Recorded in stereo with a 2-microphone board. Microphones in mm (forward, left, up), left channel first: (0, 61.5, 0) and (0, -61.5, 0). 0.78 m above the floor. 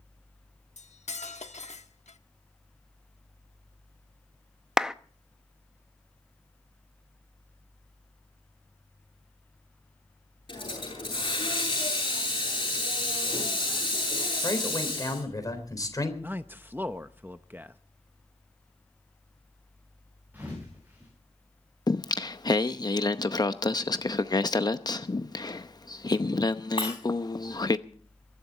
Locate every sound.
0.8 s cutlery clinking: 85° left, 0.9 m
4.8 s a clap: 5° right (ahead or behind), 0.5 m
10.5 s a hiss: 40° left (ahead or behind), 9 m
14.4 s a man speaking: 30° left (ahead or behind), 3.5 m
16.2 s a man speaking: 15° right (ahead or behind), 0.6 m
20.3 s a thud: 15° right (ahead or behind), 7.5 m
21.9 s singing: 35° left (ahead or behind), 0.7 m
26.8 s breaking glass: 50° left (ahead or behind), 8 m